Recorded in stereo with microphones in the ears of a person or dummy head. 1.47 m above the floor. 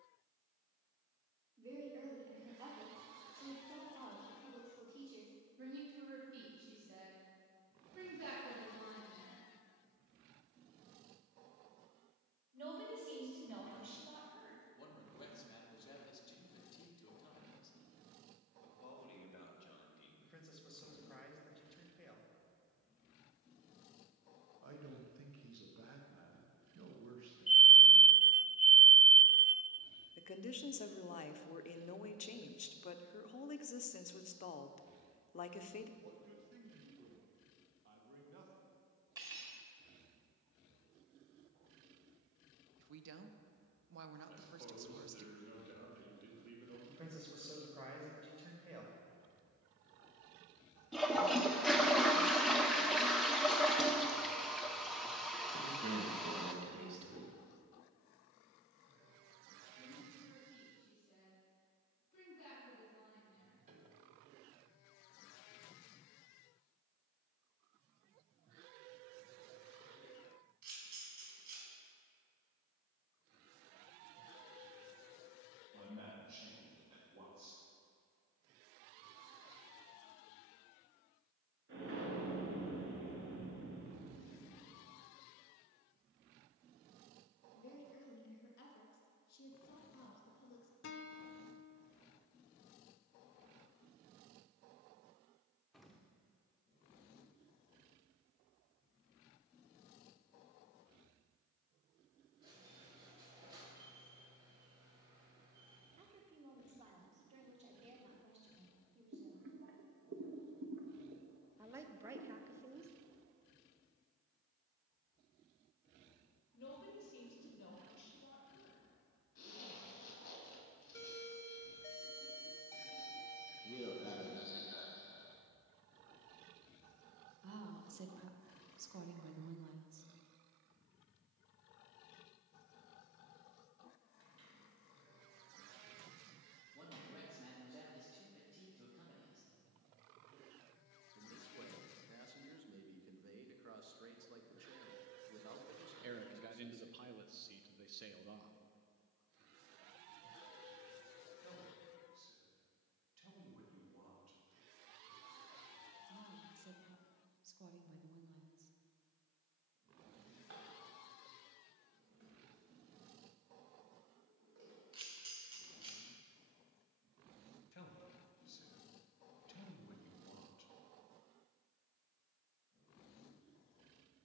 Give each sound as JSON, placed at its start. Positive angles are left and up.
{"t": 1.6, "sound": "a woman speaking", "side_deg": -25, "distance_m": 3.5}
{"t": 5.6, "sound": "a woman speaking", "side_deg": -60, "distance_m": 2.0}
{"t": 12.5, "sound": "a woman speaking", "side_deg": -45, "distance_m": 4.0}
{"t": 14.8, "sound": "a man speaking", "side_deg": 25, "distance_m": 1.8}
{"t": 18.6, "sound": "a man speaking", "side_deg": 40, "distance_m": 2.0}
{"t": 20.2, "sound": "a man speaking", "side_deg": 5, "distance_m": 1.7}
{"t": 24.6, "sound": "a man speaking", "side_deg": -80, "distance_m": 1.0}
{"t": 27.5, "sound": "a fire alarm", "side_deg": 0, "distance_m": 4.0}
{"t": 30.2, "sound": "a woman speaking", "side_deg": 40, "distance_m": 0.5}
{"t": 36.0, "sound": "a man speaking", "side_deg": -65, "distance_m": 1.6}
{"t": 39.1, "sound": "cutlery clinking", "side_deg": -20, "distance_m": 1.6}
{"t": 42.8, "sound": "a woman speaking", "side_deg": -70, "distance_m": 0.8}
{"t": 44.3, "sound": "a man speaking", "side_deg": -55, "distance_m": 2.5}
{"t": 46.9, "sound": "a man speaking", "side_deg": -30, "distance_m": 1.9}
{"t": 50.9, "sound": "a toilet flushing", "side_deg": 0, "distance_m": 0.6}
{"t": 55.5, "sound": "a man speaking", "side_deg": -35, "distance_m": 1.8}
{"t": 59.8, "sound": "a woman speaking", "side_deg": 45, "distance_m": 3.5}
{"t": 63.7, "sound": "a piano", "side_deg": -40, "distance_m": 1.3}
{"t": 70.6, "sound": "a camera shutter", "side_deg": -55, "distance_m": 4.0}
{"t": 75.7, "sound": "a man speaking", "side_deg": -30, "distance_m": 2.5}
{"t": 81.7, "sound": "an explosion", "side_deg": -60, "distance_m": 3.0}
{"t": 87.5, "sound": "a woman speaking", "side_deg": 60, "distance_m": 2.0}
{"t": 90.8, "sound": "a guitar", "side_deg": 60, "distance_m": 0.5}
{"t": 95.7, "sound": "an explosion", "side_deg": 0, "distance_m": 0.7}
{"t": 102.4, "sound": "a squeak", "side_deg": -20, "distance_m": 2.5}
{"t": 106.0, "sound": "a woman speaking", "side_deg": -40, "distance_m": 1.4}
{"t": 109.1, "sound": "boiling", "side_deg": -60, "distance_m": 1.1}
{"t": 111.6, "sound": "a woman speaking", "side_deg": -15, "distance_m": 0.8}
{"t": 116.5, "sound": "a woman speaking", "side_deg": 65, "distance_m": 1.0}
{"t": 119.3, "sound": "a zipper", "side_deg": 50, "distance_m": 2.0}
{"t": 120.9, "sound": "a doorbell", "side_deg": 15, "distance_m": 0.8}
{"t": 127.4, "sound": "a woman speaking", "side_deg": -80, "distance_m": 1.0}
{"t": 134.2, "sound": "a sliding door", "side_deg": -30, "distance_m": 1.5}
{"t": 136.7, "sound": "a man speaking", "side_deg": -5, "distance_m": 2.5}
{"t": 141.2, "sound": "a man speaking", "side_deg": -70, "distance_m": 1.0}
{"t": 146.0, "sound": "a man speaking", "side_deg": -50, "distance_m": 0.6}
{"t": 151.4, "sound": "a man speaking", "side_deg": -85, "distance_m": 3.0}
{"t": 156.1, "sound": "a woman speaking", "side_deg": -60, "distance_m": 1.3}
{"t": 160.1, "sound": "a drawer", "side_deg": -70, "distance_m": 3.0}
{"t": 164.9, "sound": "a camera shutter", "side_deg": -25, "distance_m": 0.9}
{"t": 167.7, "sound": "a man speaking", "side_deg": 60, "distance_m": 1.4}